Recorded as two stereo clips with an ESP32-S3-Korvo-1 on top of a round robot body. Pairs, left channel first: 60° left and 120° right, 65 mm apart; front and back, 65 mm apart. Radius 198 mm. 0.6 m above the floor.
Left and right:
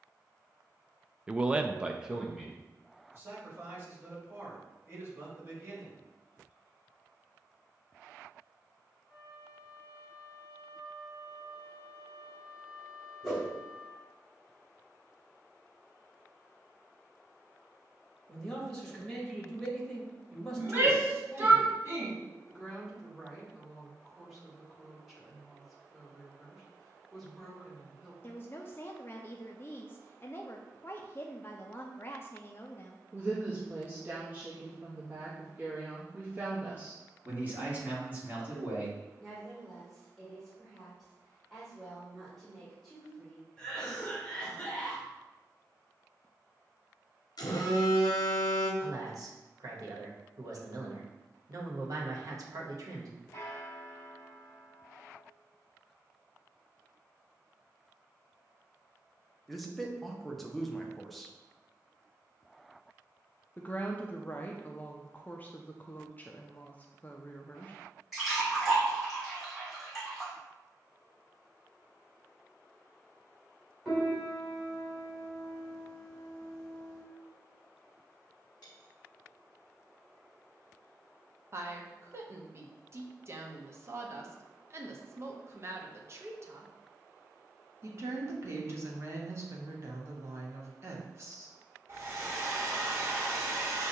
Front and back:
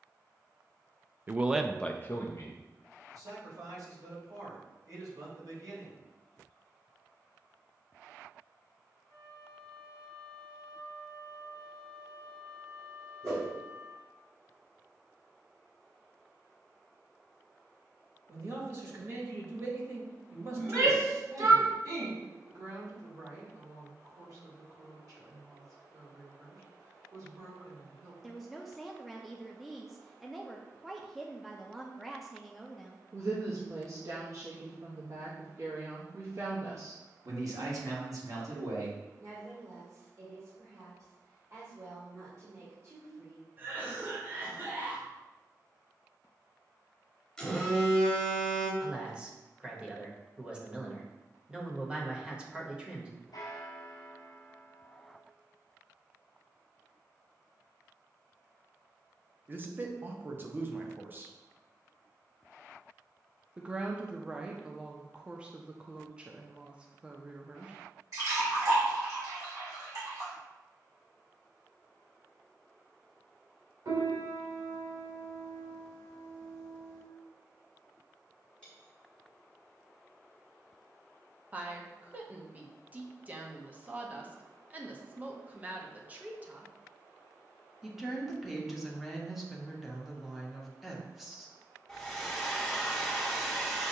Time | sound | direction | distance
1.3 | a man speaking | straight behind | 0.6 m
3.1 | a man speaking | 175° right | 2.0 m
9.1 | a flute | 150° left | 2 m
13.2 | a whoosh | 150° left | 2 m
18.3 | a man speaking | 145° left | 2 m
20.6 | a shout | 170° right | 2 m
22.5 | a woman speaking | 155° left | 1.8 m
28.2 | a woman speaking | 90° left | 0.6 m
33.1 | a woman speaking | straight behind | 1.2 m
37.2 | a man speaking | straight behind | 1.7 m
39.2 | a woman speaking | 150° left | 1.7 m
43.6 | a cough | 130° left | 1.3 m
47.4 | a phone buzzing | 80° left | 0.7 m
48.8 | a man speaking | 105° right | 1.2 m
53.3 | a bell | 15° left | 1.1 m
59.5 | a man speaking | 150° left | 0.9 m
63.6 | a woman speaking | 115° left | 0.6 m
68.1 | a splash | 150° left | 2 m
73.8 | a piano | 150° left | 1.7 m
78.6 | a dropped coin | 80° left | 0.6 m
81.5 | a woman speaking | 130° right | 1.0 m
87.8 | a woman speaking | 95° right | 1.2 m
91.9 | a hair dryer | 85° right | 1.3 m